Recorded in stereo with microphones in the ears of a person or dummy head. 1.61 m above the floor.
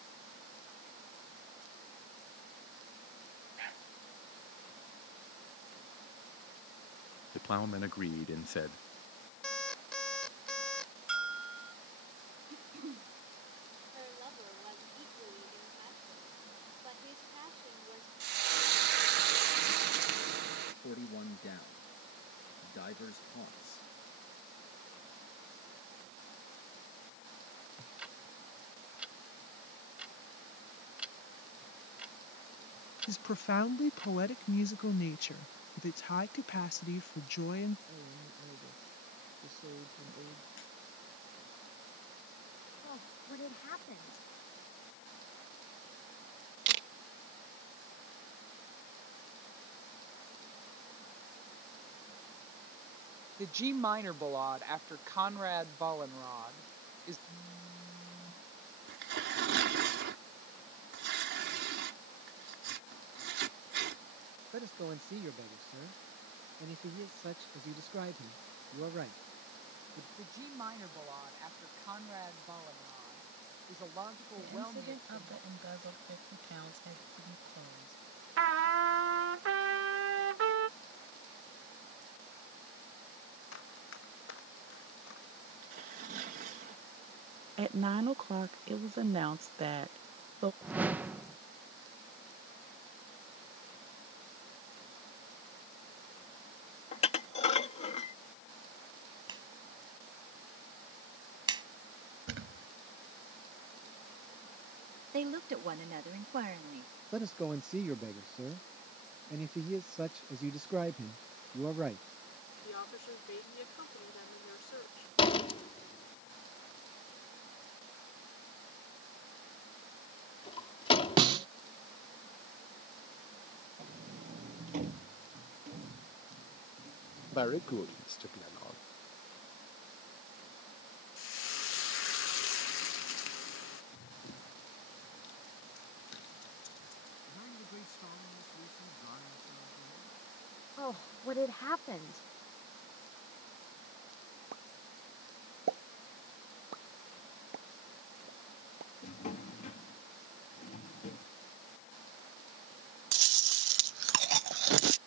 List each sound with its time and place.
3.6 s a dog barking: 70° right (ahead or behind)
7.3 s a man speaking: 80° left
9.4 s an alarm clock: 10° left (ahead or behind)
11.1 s a bell: centre (ahead or behind)
12.5 s throat clearing: 60° right (ahead or behind)
13.9 s a woman speaking: 30° right (ahead or behind)
18.2 s frying: 55° right (ahead or behind)
20.8 s a man speaking: 65° left (ahead or behind)
27.8 s ticking: 5° right (ahead or behind)
33.1 s a woman speaking: 65° left (ahead or behind)
37.9 s a woman speaking: 50° right (ahead or behind)
40.6 s a clap: 85° left
42.8 s a woman speaking: 60° left (ahead or behind)
46.7 s a camera shutter: 70° right (ahead or behind)
53.4 s a woman speaking: 20° right (ahead or behind)
57.3 s a phone buzzing: 10° right (ahead or behind)
58.9 s tearing paper: 65° right (ahead or behind)
64.5 s a man speaking: 60° right (ahead or behind)
70.2 s a woman speaking: 15° right (ahead or behind)
74.4 s a woman speaking: 75° right (ahead or behind)
78.4 s a trumpet: 70° right (ahead or behind)
83.5 s running footsteps: 85° left; by 85.3 s 80° left
85.5 s tearing paper: 50° right (ahead or behind)
87.6 s a woman speaking: 30° right (ahead or behind)
90.6 s a whoosh: 5° right (ahead or behind)
96.9 s dishes clattering: 45° left (ahead or behind)
99.3 s a clap: 20° right (ahead or behind)
102.3 s a thud: 70° right (ahead or behind)
105.1 s a woman speaking: 50° right (ahead or behind)
107.1 s a man speaking: 5° right (ahead or behind)
112.6 s a woman speaking: 85° left
115.2 s a door slam: 30° left (ahead or behind)
121.2 s a snare drum: 30° right (ahead or behind)
123.8 s a sliding door: 50° right (ahead or behind)
127.3 s a man speaking: 30° left (ahead or behind)
131.2 s frying: 70° left (ahead or behind)
133.9 s running footsteps: 70° left (ahead or behind); by 137.2 s 80° left
137.3 s a man speaking: 65° left (ahead or behind)
140.8 s a woman speaking: 20° left (ahead or behind)
144.5 s a pop: 80° right
149.0 s a drawer: 50° left (ahead or behind)
153.1 s chewing: 75° right (ahead or behind)